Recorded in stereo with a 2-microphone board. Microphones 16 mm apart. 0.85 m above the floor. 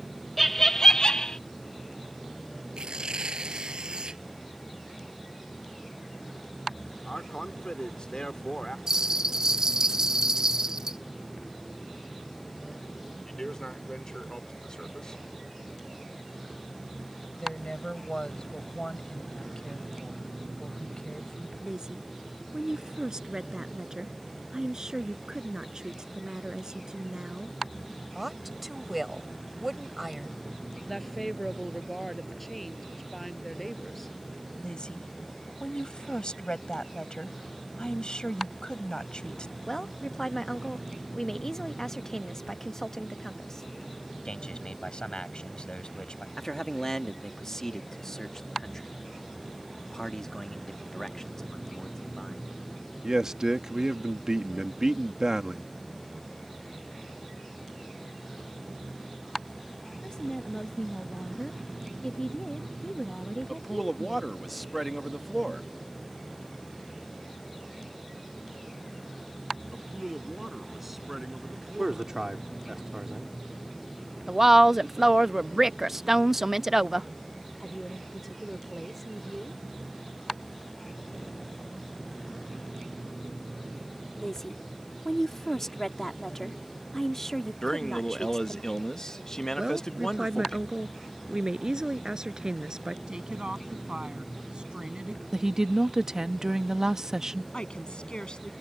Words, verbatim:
Our confidence, therefore, you dare not venture up to the surface. There never was but one enemy I cared for, or who cared for. Lizzie, when you first read that letter, I am sure you could not treat the matter as you do now. Hot to will, wooden iron. That favorable regard of the chains which bind their neighbors. Lizzie, when you first read that letter, I am sure you could not treat. Well, replied my uncle, we may easily ascertain this by consulting the compass. Dangers made by some actions, those which by... After having landed, they proceeded to search the country. Parties going in different directions among the woods and vines. Yes, Dick, we have been beaten, and beaten badly. That loves me no longer. If he did, he would already get A pool of water was spreading over the floor. A pool of water was spreading over the floor. Where's the tribe? asked Tarzan. The walls and floors were brick or stone cemented over. Have you any particular place in view? Lizzie, when you first read that letter, I am sure you During could not little Ella's them. illness, she manifested well, wonderful... replied my uncle, we may easily ascertain this by... Take it off the fire, strain it... That he did not attend during the last session. I can scarcely...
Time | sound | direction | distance
0.4 | laughter | 5° right (ahead or behind) | ?
2.8 | tearing paper | 70° right (ahead or behind) | ?
7.0 | a man speaking | 75° left (ahead or behind) | ?
8.9 | a bell | 50° right (ahead or behind) | ?
13.2 | a man speaking | 50° left (ahead or behind) | ?
17.4 | a woman speaking | 55° left (ahead or behind) | ?
21.6 | a woman speaking | 45° right (ahead or behind) | ?
28.1 | a woman speaking | 5° right (ahead or behind) | ?
30.9 | a woman speaking | 10° left (ahead or behind) | ?
34.6 | a woman speaking | 70° left (ahead or behind) | ?
39.7 | a woman speaking | 30° left (ahead or behind) | ?
44.2 | a man speaking | 80° left | ?
46.4 | a man speaking | 30° left (ahead or behind) | ?
53.0 | a man speaking | 40° right (ahead or behind) | ?
60.0 | a woman speaking | 45° left (ahead or behind) | ?
63.5 | a man speaking | centre (ahead or behind) | ?
69.7 | a man speaking | 15° right (ahead or behind) | ?
71.8 | a man speaking | 30° right (ahead or behind) | ?
74.3 | a woman speaking | 25° right (ahead or behind) | ?
77.6 | a woman speaking | 5° left (ahead or behind) | ?
84.2 | a woman speaking | 25° left (ahead or behind) | ?
87.6 | a man speaking | 35° left (ahead or behind) | ?
89.6 | a woman speaking | 50° right (ahead or behind) | ?
93.1 | a woman speaking | 75° right (ahead or behind) | ?
95.3 | a woman speaking | 45° right (ahead or behind) | ?
97.5 | a woman speaking | 85° left | ?